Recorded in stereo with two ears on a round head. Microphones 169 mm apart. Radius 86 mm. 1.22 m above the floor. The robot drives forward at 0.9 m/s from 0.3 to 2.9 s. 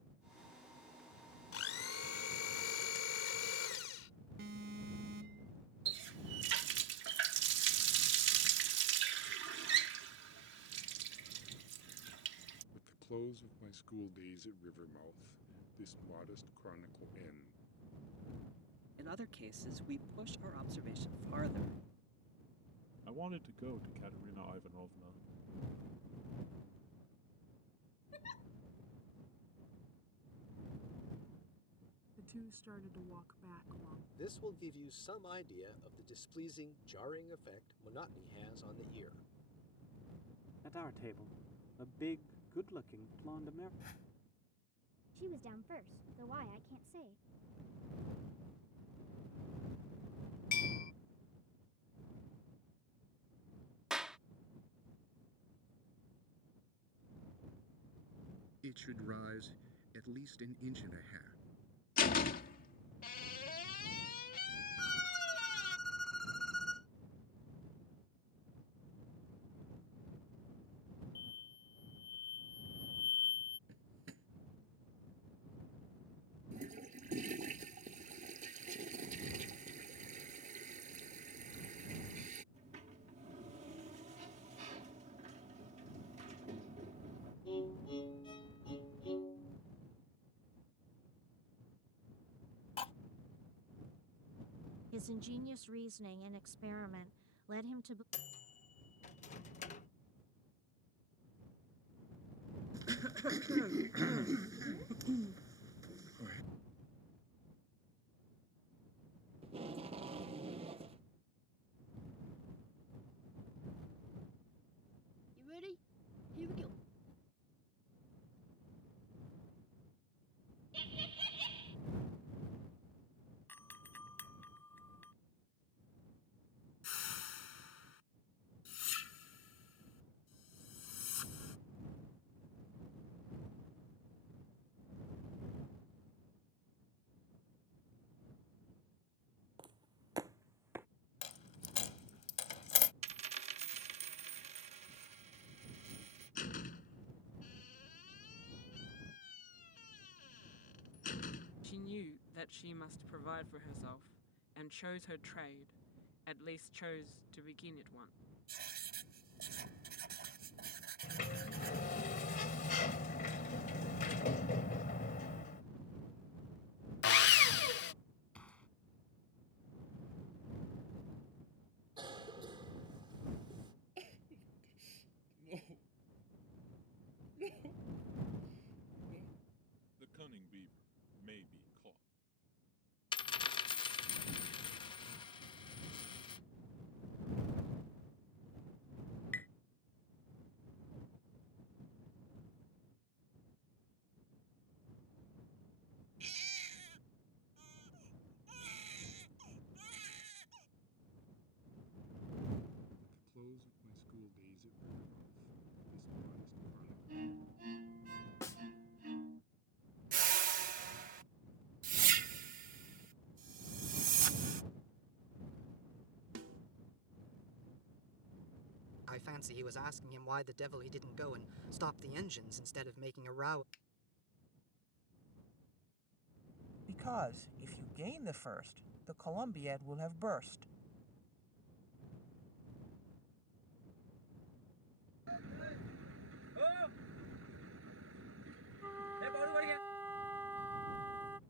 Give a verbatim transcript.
With the close of my school days at Rivermouth, this modest chronicle ends. In other cases, we push our observation farther. I wanted to go to Katerina Ivanovna. The two started to walk back along. This will give you some idea of the displeasing, jarring effect monotony has on the ear. At our table, a big, good-looking blonde American. She was down first, though why, I can't say. It should rise at least an inch and a half. His ingenious reasoning and experiment led him to... You ready? Here we go. She knew that she must provide for herself, and chose her trade, at least chose to begin it one. No. No. The cunning beaver may be caught. At the close of my school days at Rivermouth, this modest chronicle. I fancy he was asking him why the devil he didn't go and stop the engines instead of making a row. Because if you gain the first, the Columbiad will have burst.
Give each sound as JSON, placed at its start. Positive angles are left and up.
{"t": 1.5, "sound": "a blender", "side_deg": 80}
{"t": 4.4, "sound": "an alarm", "side_deg": -55}
{"t": 5.8, "sound": "a running tap", "side_deg": -70}
{"t": 12.7, "sound": "a man speaking", "side_deg": 60}
{"t": 19.0, "sound": "a man speaking", "side_deg": -55}
{"t": 23.1, "sound": "a man speaking", "side_deg": -40}
{"t": 28.1, "sound": "a giggle", "side_deg": 35}
{"t": 32.2, "sound": "a woman speaking", "side_deg": -10}
{"t": 34.1, "sound": "a man speaking", "side_deg": 30}
{"t": 40.6, "sound": "a man speaking", "side_deg": 15}
{"t": 43.8, "sound": "a whoosh", "side_deg": 45}
{"t": 45.1, "sound": "a woman speaking", "side_deg": -35}
{"t": 50.5, "sound": "a bell", "side_deg": 50}
{"t": 53.9, "sound": "a clap", "side_deg": -5}
{"t": 58.6, "sound": "a man speaking", "side_deg": -70}
{"t": 62.0, "sound": "a door slam", "side_deg": 50}
{"t": 64.8, "sound": "a violin", "side_deg": 0}
{"t": 71.2, "sound": "an explosion", "side_deg": 65}
{"t": 73.7, "sound": "a drawer", "side_deg": -70}
{"t": 76.5, "sound": "a toilet flushing", "side_deg": -45}
{"t": 82.5, "sound": "a sliding door", "side_deg": -35}
{"t": 87.5, "sound": "a violin", "side_deg": 25}
{"t": 92.8, "sound": "cutlery clinking", "side_deg": 30}
{"t": 94.9, "sound": "a woman speaking", "side_deg": -85}
{"t": 98.1, "sound": "a microwave", "side_deg": 40}
{"t": 102.7, "sound": "throat clearing", "side_deg": -15}
{"t": 109.4, "sound": "tape being pulled", "side_deg": -30}
{"t": 115.4, "sound": "a child speaking", "side_deg": -5}
{"t": 120.7, "sound": "laughter", "side_deg": -30}
{"t": 123.5, "sound": "a doorbell", "side_deg": 10}
{"t": 126.8, "sound": "a whoosh", "side_deg": 80}
{"t": 139.6, "sound": "footsteps", "side_deg": -25}
{"t": 141.2, "sound": "a dropped coin", "side_deg": 35}
{"t": 143.0, "sound": "a dropped coin", "side_deg": -35}
{"t": 146.3, "sound": "a door slam", "side_deg": 45}
{"t": 151.6, "sound": "a woman speaking", "side_deg": 75}
{"t": 158.5, "sound": "writing", "side_deg": -55}
{"t": 161.0, "sound": "a sliding door", "side_deg": 45}
{"t": 167.0, "sound": "sawing", "side_deg": 60}
{"t": 168.3, "sound": "a gunshot", "side_deg": 5}
{"t": 172.0, "sound": "a cough", "side_deg": -25}
{"t": 174.0, "sound": "crying", "side_deg": -40}
{"t": 180.0, "sound": "a man speaking", "side_deg": -40}
{"t": 183.1, "sound": "a dropped coin", "side_deg": 25}
{"t": 189.3, "sound": "tapping", "side_deg": 10}
{"t": 196.2, "sound": "a baby crying", "side_deg": -35}
{"t": 203.0, "sound": "a man speaking", "side_deg": -60}
{"t": 207.1, "sound": "a violin", "side_deg": -45}
{"t": 208.4, "sound": "a snare drum", "side_deg": 15}
{"t": 210.1, "sound": "a whoosh", "side_deg": -45}
{"t": 216.3, "sound": "a snare drum", "side_deg": -70}
{"t": 219.1, "sound": "a man speaking", "side_deg": -85}
{"t": 223.7, "sound": "a finger snap", "side_deg": 50}
{"t": 226.9, "sound": "a woman speaking", "side_deg": -15}
{"t": 235.3, "sound": "a shout", "side_deg": -70}
{"t": 238.8, "sound": "a flute", "side_deg": -10}